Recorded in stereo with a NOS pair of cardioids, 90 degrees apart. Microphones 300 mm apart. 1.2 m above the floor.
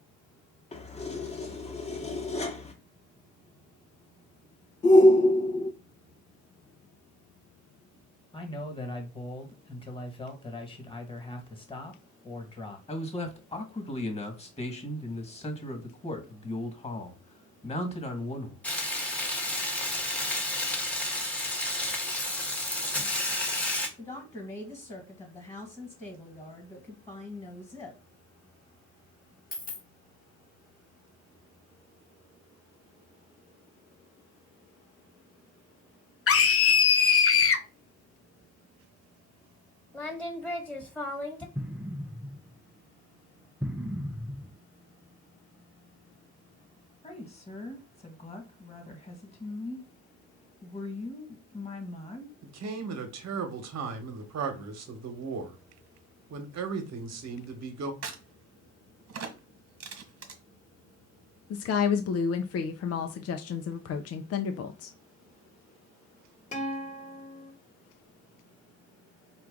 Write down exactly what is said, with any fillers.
I know that I bowled until I felt that I should either have to stop or drop. I was left awkwardly enough stationed in the center of the court of the old hall, mounted on one horse. The doctor made the circuit of the house and stable yard, but could find no Zip. London Bridge is falling down. Pray, sir, said Gluck, rather hesitatingly, were you my mug? It came at a terrible time in the progress of the war, when everything seemed to be go. The sky was blue and free from all suggestions of approaching thunderbolts.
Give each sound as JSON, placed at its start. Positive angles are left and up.
{"t": 0.7, "sound": "keys jangling", "azimuth_deg": 20, "distance_m": 1.1}
{"t": 4.8, "sound": "a shout", "azimuth_deg": 25, "distance_m": 0.6}
{"t": 8.3, "sound": "a man speaking", "azimuth_deg": 15, "distance_m": 1.5}
{"t": 12.9, "sound": "a man speaking", "azimuth_deg": 20, "distance_m": 1.6}
{"t": 18.6, "sound": "frying", "azimuth_deg": 5, "distance_m": 1.1}
{"t": 24.0, "sound": "a woman speaking", "azimuth_deg": 15, "distance_m": 1.6}
{"t": 29.5, "sound": "a dropped coin", "azimuth_deg": 30, "distance_m": 1.4}
{"t": 36.3, "sound": "a scream", "azimuth_deg": 50, "distance_m": 1.0}
{"t": 39.9, "sound": "singing", "azimuth_deg": 5, "distance_m": 1.3}
{"t": 41.5, "sound": "an explosion", "azimuth_deg": -5, "distance_m": 0.5}
{"t": 47.0, "sound": "a woman speaking", "azimuth_deg": 20, "distance_m": 1.6}
{"t": 52.4, "sound": "a man speaking", "azimuth_deg": -60, "distance_m": 1.2}
{"t": 58.0, "sound": "a crack", "azimuth_deg": -55, "distance_m": 1.4}
{"t": 61.5, "sound": "a woman speaking", "azimuth_deg": 55, "distance_m": 0.6}
{"t": 66.5, "sound": "a guitar", "azimuth_deg": 25, "distance_m": 1.3}